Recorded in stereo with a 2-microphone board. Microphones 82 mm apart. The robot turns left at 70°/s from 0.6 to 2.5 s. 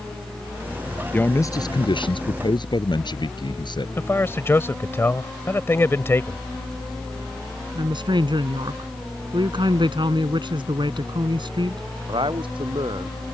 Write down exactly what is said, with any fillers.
The armistice conditions proposed by the Mensheviki, he said. So far as Sir Joseph could tell, not a thing had been taken. I'm a stranger in York. Will you kindly tell me which is the way to Coney Street? But I was to learn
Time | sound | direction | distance
1.1 | a man speaking | 160° left | ?
4.0 | a man speaking | 30° left (ahead or behind) | ?
7.8 | a woman speaking | 70° right (ahead or behind) | ?
12.1 | a man speaking | 80° right | ?